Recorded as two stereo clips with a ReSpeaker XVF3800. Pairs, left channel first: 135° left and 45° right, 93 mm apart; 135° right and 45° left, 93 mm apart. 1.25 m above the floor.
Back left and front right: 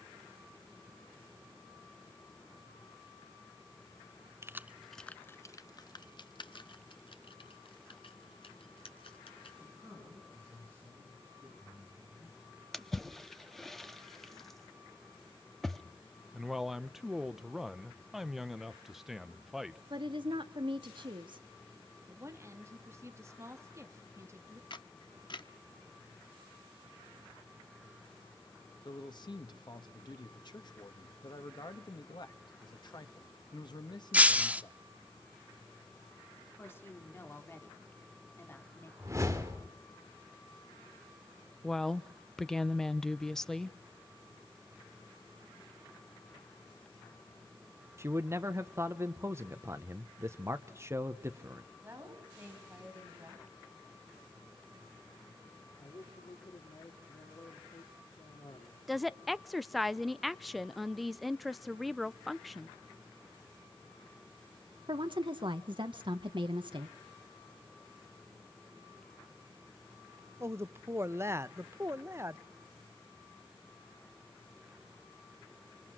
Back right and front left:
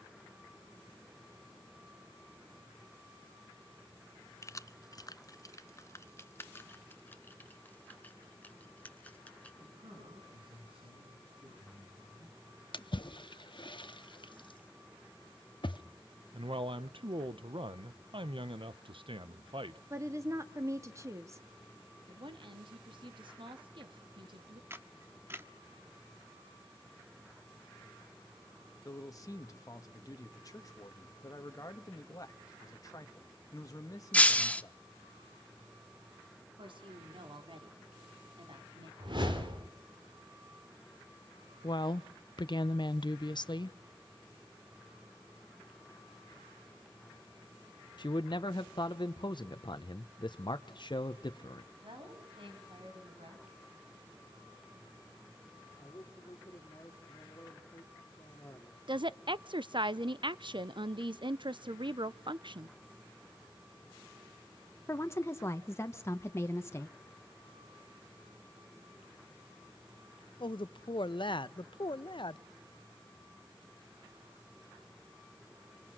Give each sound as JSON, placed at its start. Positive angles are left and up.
{"t": 4.4, "sound": "keys jangling", "azimuth_deg": -90, "distance_m": 0.6}
{"t": 9.6, "sound": "a man speaking", "azimuth_deg": 20, "distance_m": 9.0}
{"t": 12.7, "sound": "a splash", "azimuth_deg": -140, "distance_m": 1.0}
{"t": 16.3, "sound": "a man speaking", "azimuth_deg": 40, "distance_m": 1.0}
{"t": 19.9, "sound": "a woman speaking", "azimuth_deg": -10, "distance_m": 1.8}
{"t": 22.1, "sound": "a woman speaking", "azimuth_deg": 15, "distance_m": 2.5}
{"t": 24.7, "sound": "a camera shutter", "azimuth_deg": 105, "distance_m": 1.3}
{"t": 28.9, "sound": "a man speaking", "azimuth_deg": 175, "distance_m": 1.9}
{"t": 34.1, "sound": "breaking glass", "azimuth_deg": -90, "distance_m": 0.8}
{"t": 36.6, "sound": "a woman speaking", "azimuth_deg": 70, "distance_m": 3.5}
{"t": 39.0, "sound": "a whoosh", "azimuth_deg": 15, "distance_m": 3.5}
{"t": 41.6, "sound": "a woman speaking", "azimuth_deg": -140, "distance_m": 0.6}
{"t": 48.0, "sound": "a man speaking", "azimuth_deg": -105, "distance_m": 0.9}
{"t": 51.8, "sound": "a woman speaking", "azimuth_deg": 25, "distance_m": 8.0}
{"t": 55.8, "sound": "a man speaking", "azimuth_deg": 165, "distance_m": 3.5}
{"t": 58.9, "sound": "a woman speaking", "azimuth_deg": 45, "distance_m": 0.6}
{"t": 64.9, "sound": "a woman speaking", "azimuth_deg": -75, "distance_m": 1.1}
{"t": 70.4, "sound": "a man speaking", "azimuth_deg": -105, "distance_m": 0.6}